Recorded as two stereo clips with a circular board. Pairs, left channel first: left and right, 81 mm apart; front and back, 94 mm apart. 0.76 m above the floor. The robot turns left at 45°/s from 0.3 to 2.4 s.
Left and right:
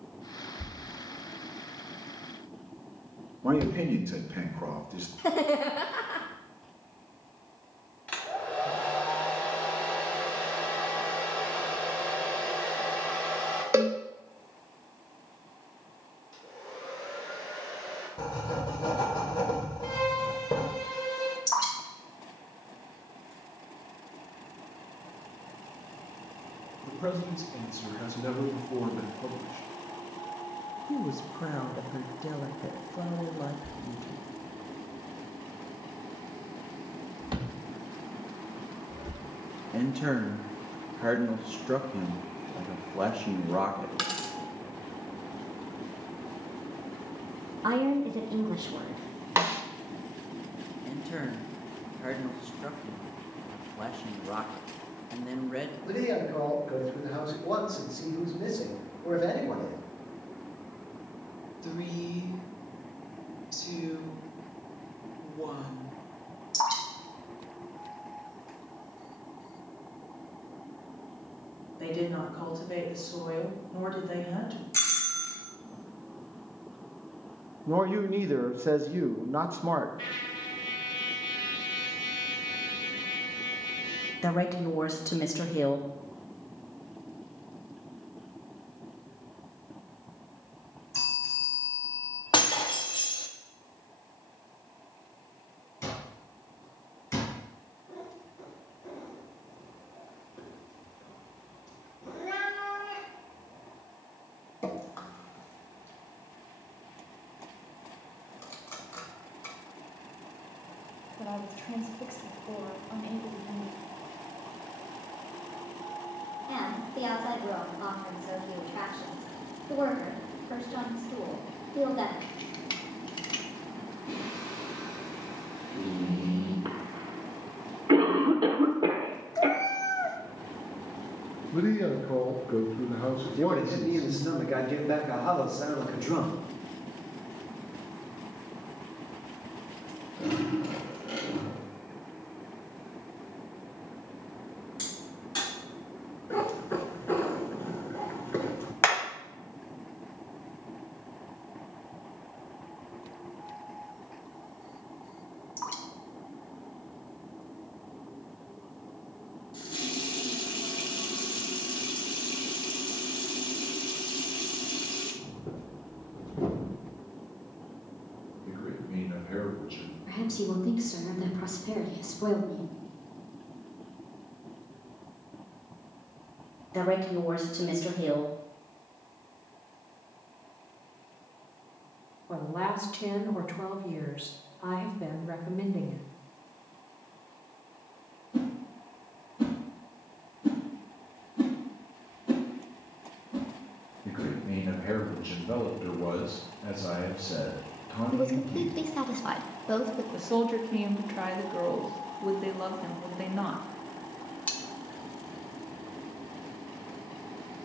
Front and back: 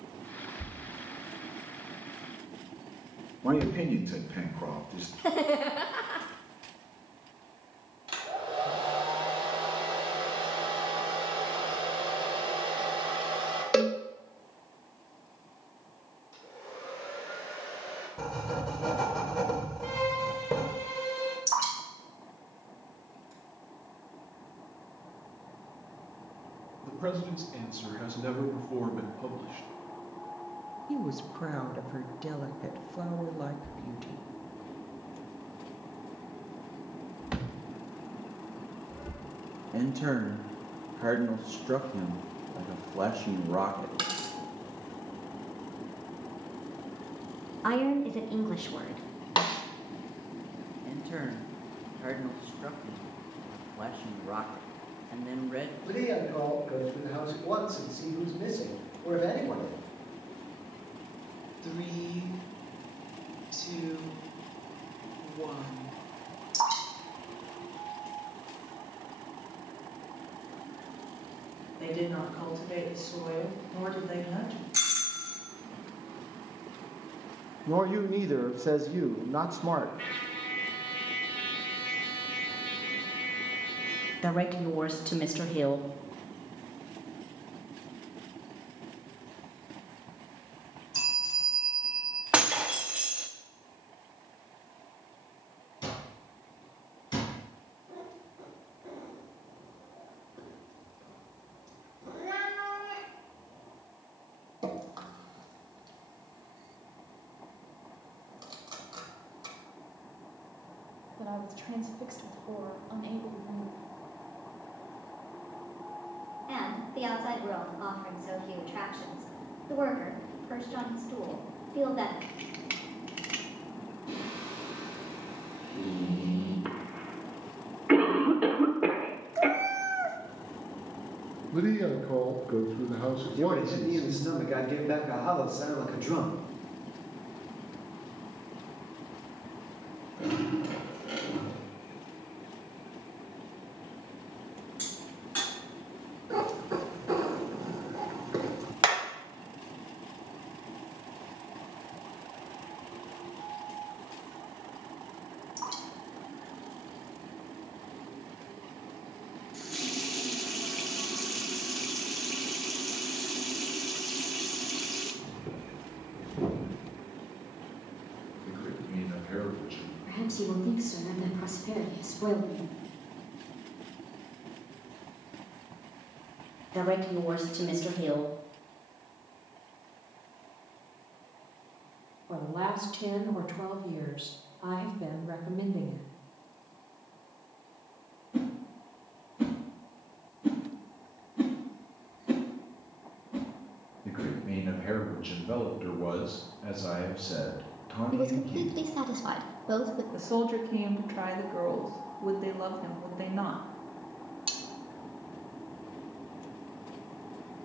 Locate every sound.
0.6 s a thud: straight ahead, 0.9 m; by 3.8 s 85° right, 0.9 m
3.4 s a man speaking: 130° right, 1.0 m
5.2 s laughter: 60° left, 0.5 m
8.1 s a hair dryer: 160° left, 1.5 m
13.7 s a cowbell: 80° right, 0.7 m
16.3 s a hair dryer: 55° left, 4 m
18.2 s writing: 85° left, 1.8 m
19.8 s a violin: 55° left, 1.8 m
21.5 s dripping: 125° left, 3 m
26.8 s a man speaking: 115° left, 1.4 m
30.9 s a woman speaking: 90° left, 0.6 m
33.6 s a thud: 100° right, 0.7 m
39.7 s a man speaking: 165° right, 0.5 m
44.0 s a dropped coin: 175° left, 1.4 m
47.6 s a woman speaking: 85° right, 0.7 m
49.4 s a snare drum: 35° right, 0.8 m
50.9 s a man speaking: 155° left, 0.6 m
55.8 s a man speaking: 60° left, 3 m
61.6 s a woman speaking: 75° left, 1.9 m
66.5 s dripping: 120° left, 3 m
71.8 s a woman speaking: 80° left, 4 m
74.7 s a doorbell: 135° left, 1.4 m
77.7 s a man speaking: 140° right, 0.6 m
80.0 s a trumpet: 70° left, 1.3 m
84.2 s a woman speaking: 70° left, 0.7 m
90.9 s a bell: 35° left, 2 m
92.3 s breaking glass: 100° left, 0.6 m
95.8 s an alarm clock: 40° left, 4.5 m
97.9 s a cat meowing: 130° left, 3 m
104.6 s dripping: 145° left, 1.3 m
111.2 s a woman speaking: 150° left, 1.1 m
116.5 s a woman speaking: 105° left, 3 m
122.2 s a camera shutter: 110° left, 0.7 m
124.1 s singing: 45° left, 4 m
126.7 s a cough: 100° right, 1.0 m
129.3 s a cat meowing: 125° left, 0.5 m
131.5 s a man speaking: 110° left, 0.8 m
133.3 s a man speaking: 110° left, 2.5 m
140.2 s dripping: 100° left, 4 m
144.8 s a crack: 70° left, 4 m
146.3 s a cat meowing: 140° left, 1.0 m
148.8 s hammering: 150° left, 1.3 m
155.6 s dripping: 155° left, 1.1 m
159.5 s a running tap: 90° left, 0.9 m
165.2 s breathing: 90° left, 1.9 m
168.4 s a man speaking: 90° left, 4.5 m
170.1 s a woman speaking: 55° left, 1.8 m
176.7 s a woman speaking: 125° left, 1.5 m
182.3 s a woman speaking: 150° left, 1.8 m
188.3 s a whoosh: 105° left, 4 m
194.1 s a man speaking: 80° left, 1.1 m
198.1 s a woman speaking: 165° left, 0.8 m
200.1 s a woman speaking: 170° right, 1.1 m
204.5 s cutlery clinking: 160° left, 0.7 m